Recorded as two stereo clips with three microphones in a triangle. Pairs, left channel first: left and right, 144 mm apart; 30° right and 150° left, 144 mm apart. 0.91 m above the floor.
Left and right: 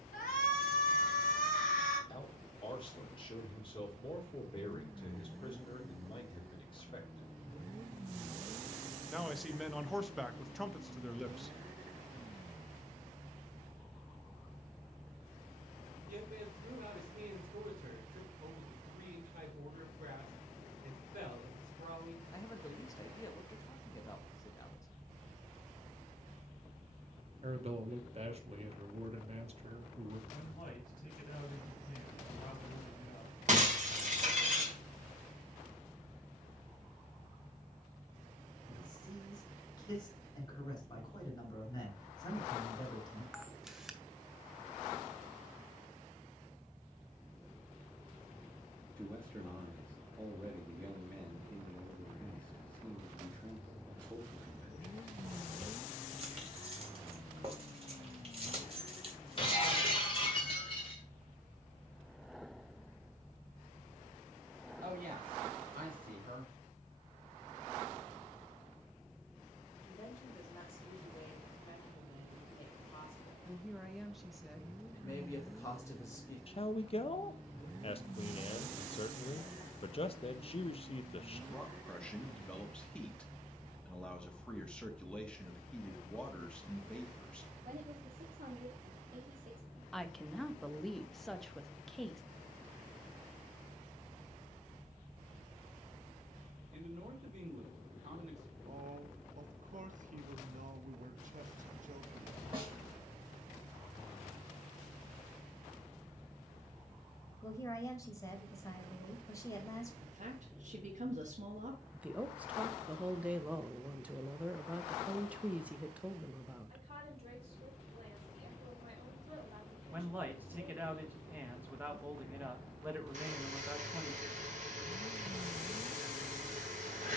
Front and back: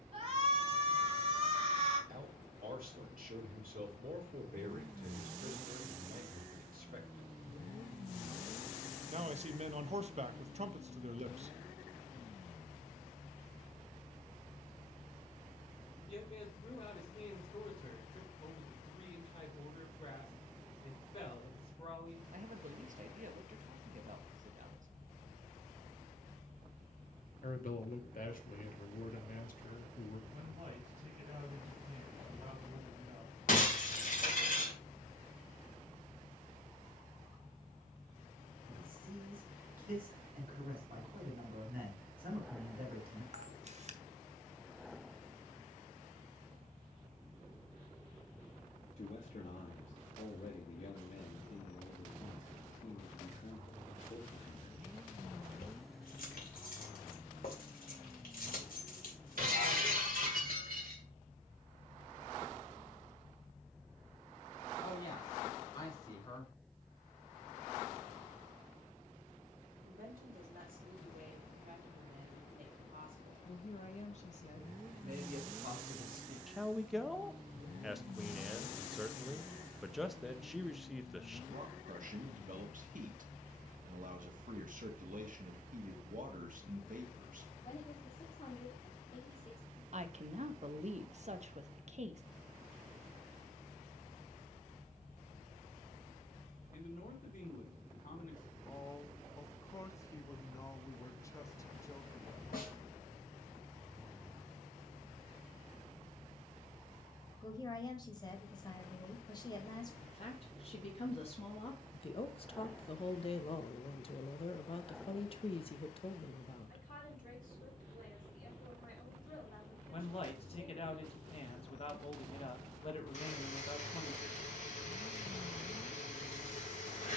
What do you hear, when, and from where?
0.1 s a shout: 105° left, 3.5 m
2.1 s a man speaking: 145° left, 1.9 m
9.1 s a man speaking: straight behind, 0.6 m
16.1 s a man speaking: 80° right, 2.5 m
22.3 s a man speaking: 150° left, 1.1 m
27.4 s a man speaking: 45° right, 1.3 m
30.3 s a man speaking: 110° left, 4 m
33.5 s breaking glass: 55° right, 2 m
38.7 s a man speaking: 150° left, 3.5 m
43.3 s a camera shutter: 175° right, 0.7 m
49.0 s a man speaking: 20° right, 1.5 m
55.4 s keys jangling: 40° right, 2 m
59.4 s breaking glass: 140° left, 1.8 m
64.8 s a woman speaking: 90° right, 2.5 m
69.8 s a woman speaking: 140° left, 3.5 m
73.5 s a woman speaking: straight ahead, 0.9 m
74.9 s a man speaking: 160° left, 2.5 m
76.5 s a man speaking: 60° left, 0.5 m
81.5 s a man speaking: 170° left, 1.2 m
87.6 s a woman speaking: 80° right, 2.5 m
89.9 s a woman speaking: straight behind, 0.7 m
96.7 s a man speaking: 55° right, 2.5 m
98.7 s a man speaking: 100° right, 0.8 m
102.5 s a snare drum: 35° right, 3 m
107.4 s a woman speaking: 25° left, 1.5 m
110.0 s a woman speaking: 75° right, 1.3 m
111.9 s a woman speaking: 15° right, 0.8 m
116.7 s a woman speaking: 45° right, 3 m
119.9 s a man speaking: 20° right, 1.2 m
123.1 s a buzzer: 60° right, 2.5 m